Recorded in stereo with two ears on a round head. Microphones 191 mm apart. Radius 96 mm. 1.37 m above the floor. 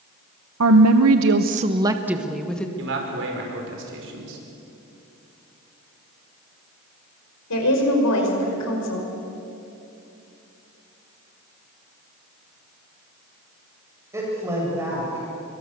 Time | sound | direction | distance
0.6 | a woman speaking | 75° right (ahead or behind) | 1.3 m
2.8 | a man speaking | 70° right (ahead or behind) | 5.5 m
7.5 | a woman speaking | 85° left | 5.5 m
14.1 | a woman speaking | 15° right (ahead or behind) | 8 m